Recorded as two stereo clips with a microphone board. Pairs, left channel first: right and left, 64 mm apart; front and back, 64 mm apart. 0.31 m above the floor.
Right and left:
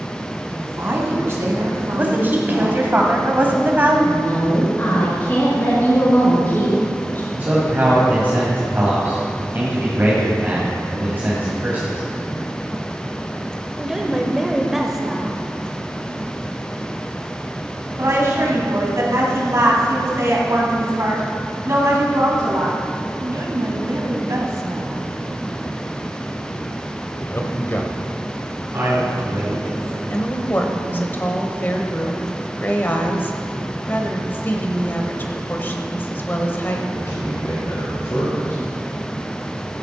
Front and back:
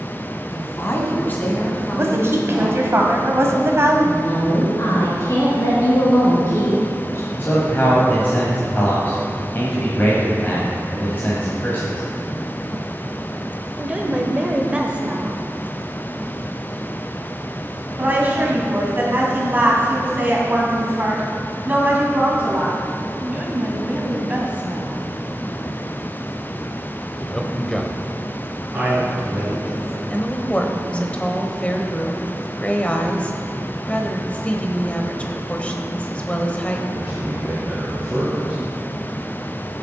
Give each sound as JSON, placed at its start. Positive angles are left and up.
{"t": 0.5, "sound": "a woman speaking", "azimuth_deg": 35, "distance_m": 2.0}
{"t": 2.0, "sound": "a woman speaking", "azimuth_deg": 145, "distance_m": 1.7}
{"t": 4.0, "sound": "a woman speaking", "azimuth_deg": -35, "distance_m": 3.5}
{"t": 7.3, "sound": "a man speaking", "azimuth_deg": 45, "distance_m": 1.8}
{"t": 13.8, "sound": "a woman speaking", "azimuth_deg": 160, "distance_m": 0.9}
{"t": 18.0, "sound": "a woman speaking", "azimuth_deg": 120, "distance_m": 3.0}
{"t": 23.2, "sound": "a woman speaking", "azimuth_deg": 115, "distance_m": 1.8}
{"t": 27.1, "sound": "a man speaking", "azimuth_deg": -75, "distance_m": 1.0}
{"t": 28.7, "sound": "a man speaking", "azimuth_deg": 115, "distance_m": 4.0}
{"t": 30.1, "sound": "a woman speaking", "azimuth_deg": -55, "distance_m": 1.1}
{"t": 36.9, "sound": "a man speaking", "azimuth_deg": -100, "distance_m": 4.0}